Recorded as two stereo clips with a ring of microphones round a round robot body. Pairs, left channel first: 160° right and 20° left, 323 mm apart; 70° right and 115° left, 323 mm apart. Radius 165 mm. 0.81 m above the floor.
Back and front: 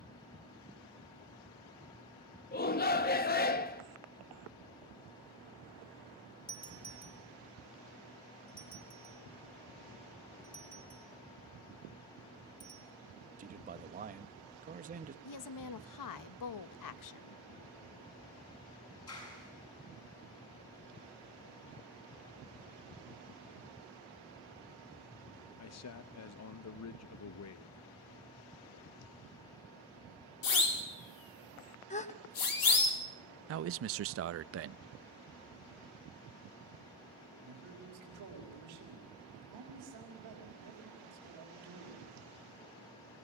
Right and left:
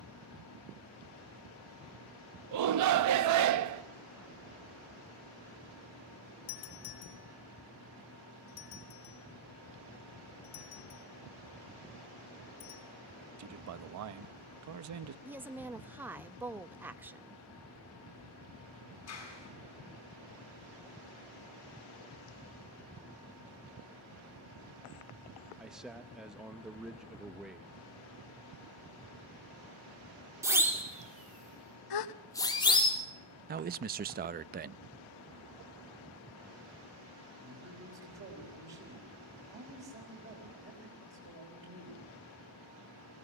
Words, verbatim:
By the lion, Tarzan just... He is a man of high, bold action. I sat as on the ridge of a wave. How is Mister Stoddard then?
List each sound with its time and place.
2.5 s a shout: 140° left, 0.7 m
6.5 s a doorbell: 80° right, 2.5 m
13.4 s a man speaking: 85° left, 0.8 m
15.2 s a woman speaking: 165° right, 0.8 m
19.1 s a clap: 110° right, 7.5 m
25.6 s a man speaking: 160° right, 0.6 m
30.4 s a siren: 165° right, 3.5 m; by 32.9 s 140° right, 3.5 m
31.9 s a gasp: 90° right, 0.9 m
33.5 s a man speaking: 55° left, 0.5 m
37.4 s a man speaking: 60° left, 4.5 m